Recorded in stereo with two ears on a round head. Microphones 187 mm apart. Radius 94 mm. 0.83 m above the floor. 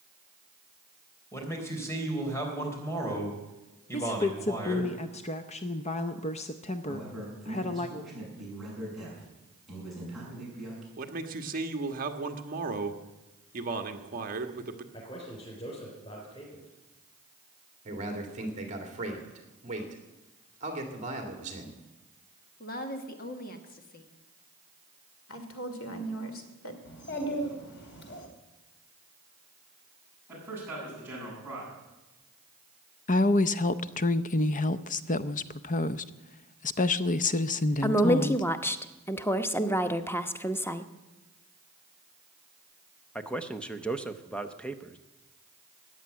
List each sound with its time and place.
1.3 s a man speaking: 15° left (ahead or behind), 3.5 m
3.9 s a woman speaking: 30° left (ahead or behind), 0.6 m
6.9 s a man speaking: centre (ahead or behind), 7.5 m
11.0 s a man speaking: 40° right (ahead or behind), 1.5 m
14.9 s a man speaking: 30° left (ahead or behind), 4 m
17.9 s a man speaking: 35° right (ahead or behind), 2.5 m
22.6 s a woman speaking: 45° left (ahead or behind), 1.6 m
25.3 s a woman speaking: 75° left (ahead or behind), 2.5 m
26.9 s a child speaking: 55° left (ahead or behind), 3 m
30.3 s a man speaking: 10° right (ahead or behind), 8 m
33.1 s a woman speaking: 40° left (ahead or behind), 0.6 m
37.8 s a woman speaking: 10° left (ahead or behind), 0.9 m
43.1 s a man speaking: 5° left (ahead or behind), 0.8 m